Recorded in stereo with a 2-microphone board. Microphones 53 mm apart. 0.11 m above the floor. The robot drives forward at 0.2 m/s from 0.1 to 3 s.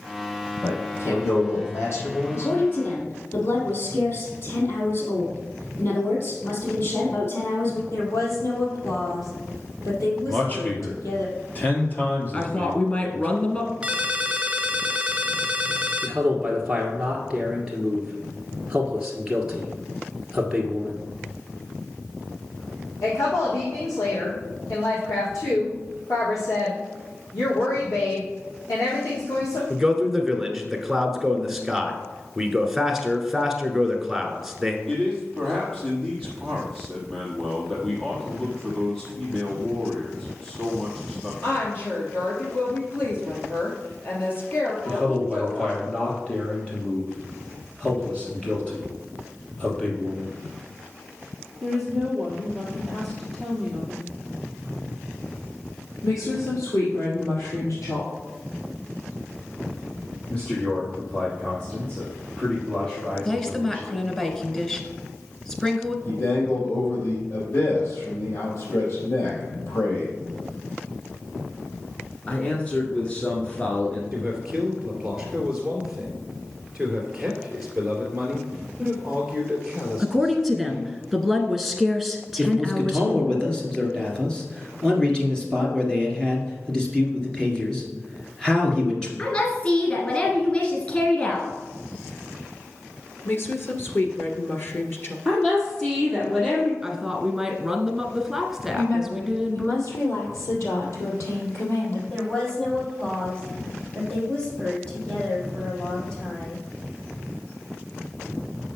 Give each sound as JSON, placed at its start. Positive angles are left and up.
{"t": 0.6, "sound": "a man speaking", "side_deg": 55, "distance_m": 4.0}
{"t": 2.3, "sound": "a woman speaking", "side_deg": 55, "distance_m": 3.5}
{"t": 7.9, "sound": "a woman speaking", "side_deg": 65, "distance_m": 3.0}
{"t": 10.3, "sound": "a man speaking", "side_deg": 30, "distance_m": 2.0}
{"t": 12.3, "sound": "a woman speaking", "side_deg": 30, "distance_m": 1.6}
{"t": 13.8, "sound": "a ringtone", "side_deg": -20, "distance_m": 0.7}
{"t": 16.0, "sound": "a man speaking", "side_deg": -10, "distance_m": 1.5}
{"t": 23.0, "sound": "a woman speaking", "side_deg": 70, "distance_m": 4.0}
{"t": 29.7, "sound": "a man speaking", "side_deg": -5, "distance_m": 1.1}
{"t": 34.9, "sound": "a man speaking", "side_deg": 10, "distance_m": 3.0}
{"t": 41.4, "sound": "a woman speaking", "side_deg": 40, "distance_m": 3.0}
{"t": 44.9, "sound": "a man speaking", "side_deg": 20, "distance_m": 3.0}
{"t": 51.6, "sound": "a woman speaking", "side_deg": 0, "distance_m": 2.5}
{"t": 56.0, "sound": "a woman speaking", "side_deg": 60, "distance_m": 2.5}
{"t": 60.3, "sound": "a man speaking", "side_deg": 20, "distance_m": 4.0}
{"t": 63.2, "sound": "a woman speaking", "side_deg": 10, "distance_m": 1.1}
{"t": 66.0, "sound": "a man speaking", "side_deg": 65, "distance_m": 3.5}
{"t": 72.3, "sound": "a man speaking", "side_deg": 20, "distance_m": 1.4}
{"t": 74.1, "sound": "a man speaking", "side_deg": -10, "distance_m": 2.5}
{"t": 80.0, "sound": "a woman speaking", "side_deg": 0, "distance_m": 1.3}
{"t": 82.4, "sound": "a man speaking", "side_deg": 15, "distance_m": 1.9}
{"t": 89.2, "sound": "a woman speaking", "side_deg": 25, "distance_m": 1.8}
{"t": 93.2, "sound": "a woman speaking", "side_deg": 45, "distance_m": 1.5}
{"t": 95.2, "sound": "a woman speaking", "side_deg": 10, "distance_m": 3.0}
{"t": 96.8, "sound": "a woman speaking", "side_deg": -10, "distance_m": 1.1}
{"t": 98.8, "sound": "a woman speaking", "side_deg": 65, "distance_m": 3.0}
{"t": 102.1, "sound": "a woman speaking", "side_deg": 20, "distance_m": 4.5}